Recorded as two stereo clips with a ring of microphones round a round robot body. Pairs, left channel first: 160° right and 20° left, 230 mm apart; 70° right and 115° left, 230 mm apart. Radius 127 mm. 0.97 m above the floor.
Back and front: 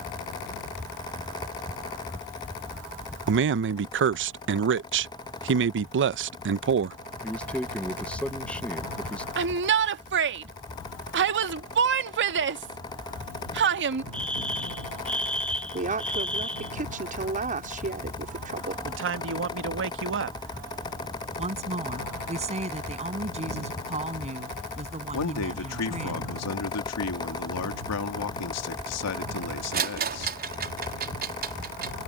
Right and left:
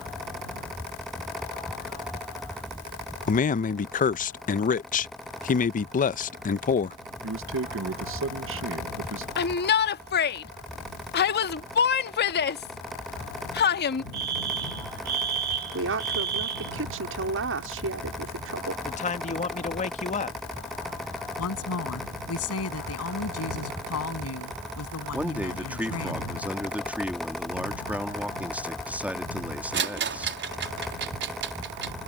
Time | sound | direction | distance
3.3 | a man speaking | 15° right | ?
7.2 | a man speaking | 120° left | ?
9.4 | a shout | 20° right | ?
14.1 | a fire alarm | 115° left | ?
15.7 | a woman speaking | 80° left | ?
18.8 | a man speaking | 10° right | ?
21.4 | a woman speaking | 40° right | ?
25.1 | a man speaking | 165° right | ?
29.7 | a rattle | 70° left | ?